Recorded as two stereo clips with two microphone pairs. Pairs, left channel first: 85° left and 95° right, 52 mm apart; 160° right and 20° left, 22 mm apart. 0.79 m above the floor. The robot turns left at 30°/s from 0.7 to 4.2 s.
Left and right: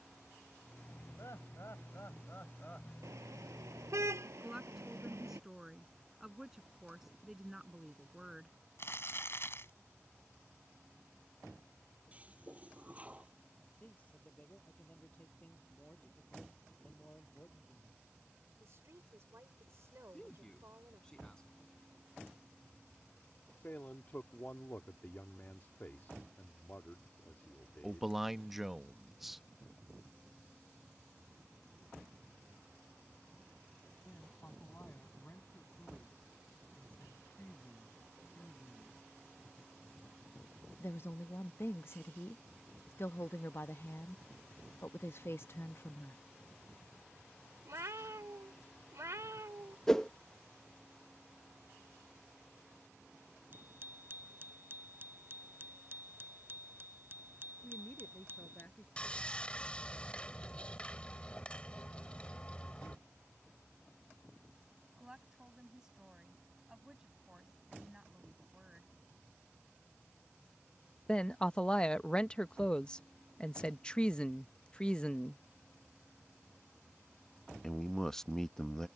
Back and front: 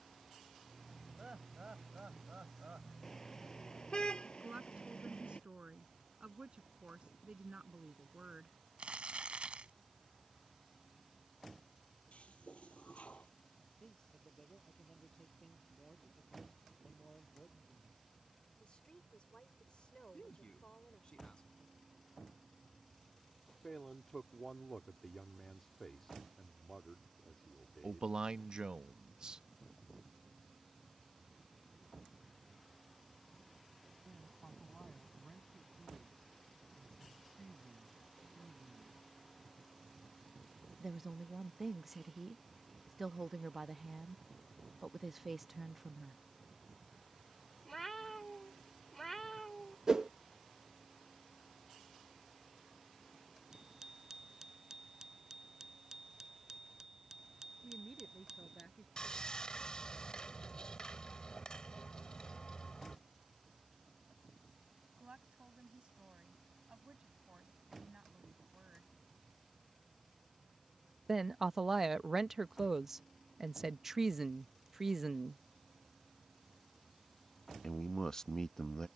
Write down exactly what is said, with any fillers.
Gluck told them his story, of which, of course, they did not believe a word. Since but together I can undertake things more difficult and more important than you. The street was white with snow which had fallen. She asked. Phelan took one look at the young man's face and muttered as he obeyed. Opaline Jones. Then Athaliah rent her ears and said, freezing, freezing. There is only one thing, said he, still holding her by the hand, but with his face turned from her. He immediately fell back again. Gluck told them his story, of which, of course, they did not believe a word. Then Athaliah rent her clothes and said, treason, treason. And we must meet them there.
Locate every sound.
1.2 s laughter: 75° left; by 2.9 s 20° left
3.0 s a car horn: 85° right; by 5.4 s 120° right
4.4 s a woman speaking: 10° right
8.8 s crumpling: 50° left
12.1 s a toilet flushing: 155° right
13.6 s a man speaking: 145° left
18.6 s a woman speaking: 120° right
20.1 s a man speaking: 160° left
23.6 s a man speaking: 130° left
27.8 s a man speaking: 5° right
34.0 s a woman speaking: 140° left
40.8 s a woman speaking: 105° left
47.6 s a cat meowing: 80° right
49.9 s a whoosh: 25° left
53.5 s a bicycle bell: 45° right
57.6 s a woman speaking: 140° left
59.0 s sawing: 150° left
65.0 s a woman speaking: 15° right
71.1 s a woman speaking: 70° left
77.6 s a man speaking: 160° left